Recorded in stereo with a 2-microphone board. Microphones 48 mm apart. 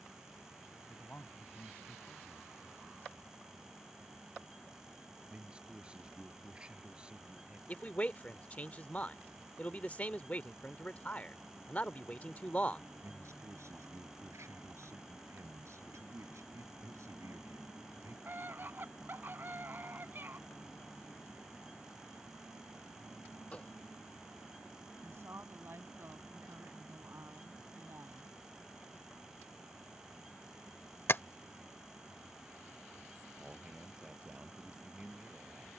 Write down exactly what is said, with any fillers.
Det var Ming's forces will foreshadow certain events. If we wait for him to change his mind, it'll be the same as waiting for him to retire, and that'll be waiting too long. Ming's forces will foreshadow certain ends to which, if persevered in, they... He saw the light grow quicker and go on and on. All hands sat down to the evening meal.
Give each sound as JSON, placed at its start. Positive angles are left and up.
{"t": 0.9, "sound": "a man speaking", "side_deg": 40}
{"t": 5.3, "sound": "a man speaking", "side_deg": -20}
{"t": 7.7, "sound": "a man speaking", "side_deg": 30}
{"t": 13.0, "sound": "a man speaking", "side_deg": -75}
{"t": 18.3, "sound": "a scream", "side_deg": -45}
{"t": 23.5, "sound": "a gunshot", "side_deg": 25}
{"t": 25.0, "sound": "a woman speaking", "side_deg": -60}
{"t": 31.1, "sound": "tapping", "side_deg": 50}
{"t": 33.4, "sound": "a man speaking", "side_deg": -20}